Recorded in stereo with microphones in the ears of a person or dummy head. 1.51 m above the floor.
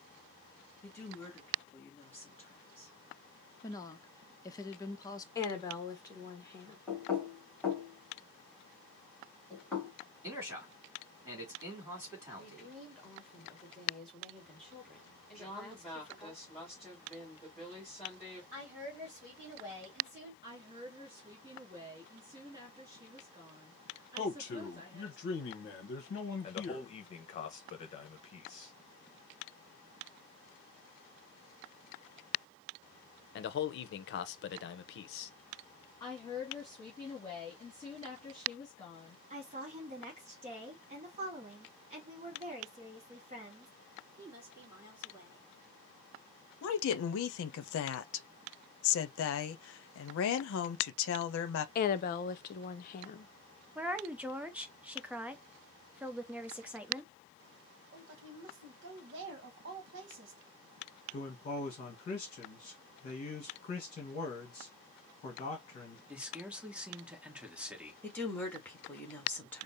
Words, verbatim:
They do murder people, you know, sometimes. Banal. If it had been possible... Annabelle lifted one hand. Innershock. And it's in hospitality. They dreamed often of the days when they had been children. And John the Baptist must have been the Billy Sunday... I heard her sweeping away, and soon... I heard her sweeping away, and soon after she was gone... Oh, two. You're dreaming, man. There's no one and here. And the whole evening cost but a dime apiece. And the whole evening cost but a dime apiece. I heard her sweeping away, and soon after she was gone. I saw him the next day, and the following, and we were very seriously friends. He must be miles away. Why didn't we think of that? Said they, and ran home to tell their mother. Annabelle lifted one hand. Where are you, George? She cried, filled with nervous excitement. Oh, but we mustn't go there, of all places. To impose on Christians, they used Christian words for doctrine. They scarcely seem to enter the city. They do murder people, you know, sometimes.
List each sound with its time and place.
0.8 s a woman speaking: 15° left (ahead or behind), 3 m
3.6 s a woman speaking: 15° left (ahead or behind), 0.6 m
5.3 s a woman speaking: 25° left (ahead or behind), 1.0 m
6.9 s knocking: 10° left (ahead or behind), 2.5 m
10.2 s a man speaking: 10° right (ahead or behind), 2.5 m
12.3 s a woman speaking: 10° left (ahead or behind), 1.7 m
15.3 s a woman speaking: 5° left (ahead or behind), 3 m
18.5 s a woman speaking: 5° right (ahead or behind), 2.5 m
20.4 s a woman speaking: 15° right (ahead or behind), 2.5 m
24.2 s a man speaking: 50° left (ahead or behind), 0.8 m
26.4 s a man speaking: 40° left (ahead or behind), 1.0 m
33.4 s a man speaking: 55° left (ahead or behind), 0.7 m
36.0 s a woman speaking: 20° left (ahead or behind), 1.9 m
39.3 s a woman speaking: 30° right (ahead or behind), 1.5 m
44.2 s a woman speaking: 5° right (ahead or behind), 3 m
46.6 s a woman speaking: 75° left (ahead or behind), 0.6 m
51.8 s a woman speaking: 45° left (ahead or behind), 0.5 m
53.8 s a woman speaking: 5° right (ahead or behind), 0.6 m
57.9 s a woman speaking: 65° right (ahead or behind), 1.0 m
61.1 s a man speaking: 35° left (ahead or behind), 1.4 m
66.1 s a man speaking: 5° right (ahead or behind), 1.1 m
68.0 s a woman speaking: 15° left (ahead or behind), 1.3 m